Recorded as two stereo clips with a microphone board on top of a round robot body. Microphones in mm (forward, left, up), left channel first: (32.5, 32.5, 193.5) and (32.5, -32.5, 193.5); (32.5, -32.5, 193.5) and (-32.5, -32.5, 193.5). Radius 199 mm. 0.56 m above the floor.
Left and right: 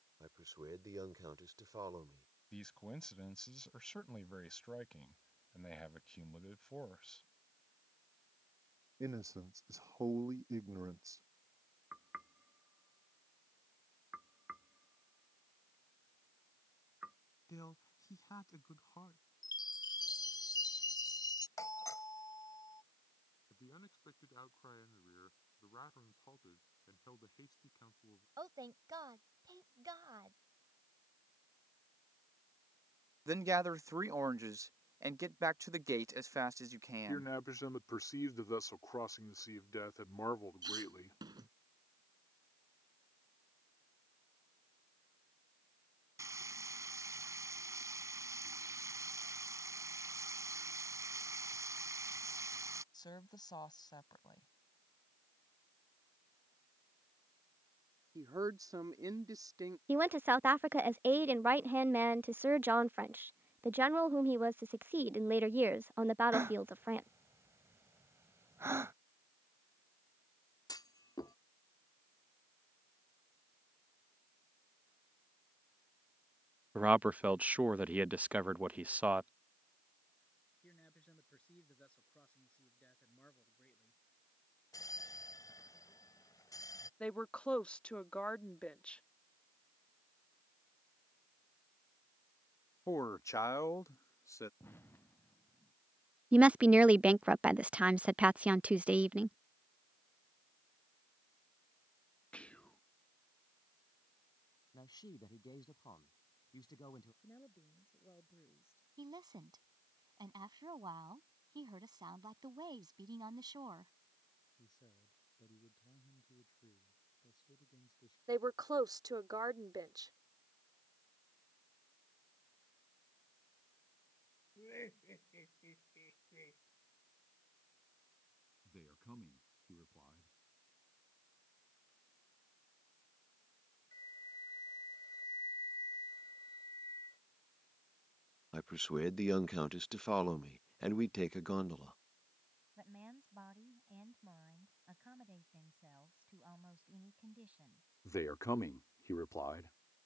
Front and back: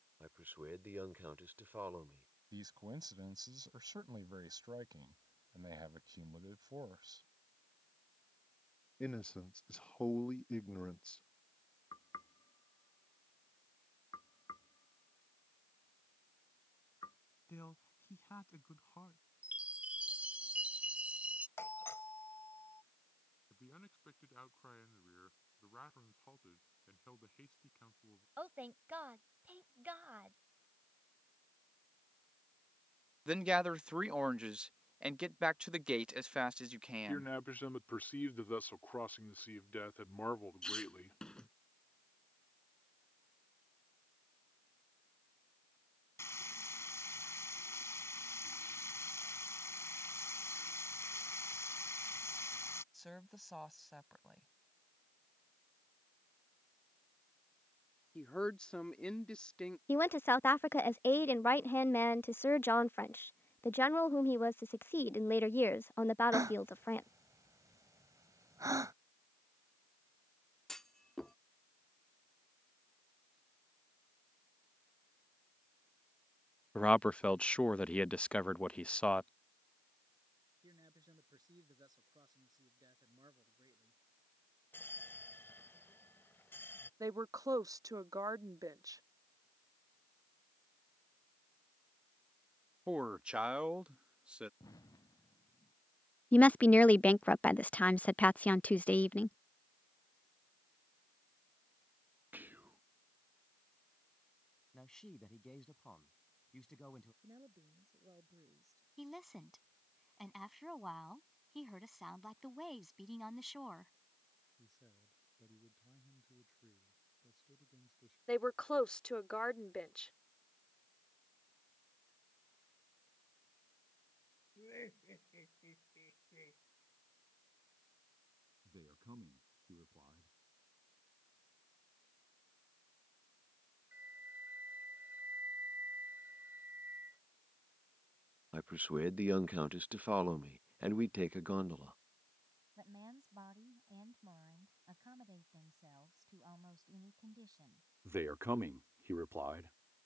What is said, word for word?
I persuade the young Countess to follow me. These coincidences are certainly very striking, and they have a cumulative force. Innocence is holy ignorance. Still, he had a good heart. At the unexpected outcry in the rear, the Ratterns halted and held a hasty council of... Oh, thank God! Thank God! Then gather three oranges, and get back to the gate as fast as you can. Here Nabisham had perceived the vessel crossing the Sea of Death, had marveled greatly. Serve the sauce separately. He heard some indistinct... He went to South Africa as aide and right-hand man to Sir John French, the general whom he was to succeed in later years on the battlefields of France. The robber felt sure that he had discovered what he sought. Here Nabisham had perceived the vessel crossing the Sea of Death and marveled greatly. They were close to a garden bench. Poor child, said... You must be nearly bankrupt by this time, said Patsy on Tuesday evening. Now she that he gazed upon used to go into vanilla beans well bruised. He listened, and after a while he heard a sound like the waves beating on the shore. He said that he would tie him to a tree that stood against the shore. They were close to a garden bench. They are coming, he replied. I persuade the young Countess to follow me, and we take a gondola. But man's body and mind accommodate themselves to almost any condition. They are coming, he replied.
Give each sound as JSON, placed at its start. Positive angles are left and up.
{"t": 0.2, "sound": "a man speaking", "azimuth_deg": -120}
{"t": 2.5, "sound": "a man speaking", "azimuth_deg": 170}
{"t": 9.0, "sound": "a man speaking", "azimuth_deg": -70}
{"t": 11.9, "sound": "knocking", "azimuth_deg": -20}
{"t": 17.5, "sound": "a man speaking", "azimuth_deg": 55}
{"t": 19.4, "sound": "a chime", "azimuth_deg": 110}
{"t": 21.6, "sound": "a doorbell", "azimuth_deg": 55}
{"t": 23.5, "sound": "a man speaking", "azimuth_deg": 75}
{"t": 28.4, "sound": "a woman speaking", "azimuth_deg": -115}
{"t": 33.3, "sound": "a man speaking", "azimuth_deg": -105}
{"t": 37.1, "sound": "a man speaking", "azimuth_deg": 65}
{"t": 40.6, "sound": "a squeak", "azimuth_deg": -80}
{"t": 46.2, "sound": "frying", "azimuth_deg": -50}
{"t": 52.9, "sound": "a woman speaking", "azimuth_deg": 90}
{"t": 58.1, "sound": "a woman speaking", "azimuth_deg": -75}
{"t": 59.9, "sound": "a woman speaking", "azimuth_deg": -40}
{"t": 66.3, "sound": "a gasp", "azimuth_deg": -145}
{"t": 70.7, "sound": "a clunk", "azimuth_deg": 85}
{"t": 76.8, "sound": "a man speaking", "azimuth_deg": -50}
{"t": 80.6, "sound": "a man speaking", "azimuth_deg": 160}
{"t": 84.7, "sound": "a bell", "azimuth_deg": 60}
{"t": 87.0, "sound": "a woman speaking", "azimuth_deg": 160}
{"t": 92.9, "sound": "a man speaking", "azimuth_deg": 110}
{"t": 94.6, "sound": "an explosion", "azimuth_deg": 35}
{"t": 96.3, "sound": "a woman speaking", "azimuth_deg": -40}
{"t": 102.3, "sound": "whispering", "azimuth_deg": 145}
{"t": 104.7, "sound": "a man speaking", "azimuth_deg": 80}
{"t": 107.2, "sound": "a woman speaking", "azimuth_deg": 145}
{"t": 109.0, "sound": "a woman speaking", "azimuth_deg": -90}
{"t": 114.6, "sound": "a man speaking", "azimuth_deg": 90}
{"t": 118.3, "sound": "a woman speaking", "azimuth_deg": -75}
{"t": 124.6, "sound": "laughter", "azimuth_deg": 45}
{"t": 128.7, "sound": "a man speaking", "azimuth_deg": 180}
{"t": 133.9, "sound": "a flute", "azimuth_deg": 115}
{"t": 138.5, "sound": "a man speaking", "azimuth_deg": 160}
{"t": 142.8, "sound": "a woman speaking", "azimuth_deg": -160}
{"t": 148.1, "sound": "a man speaking", "azimuth_deg": 130}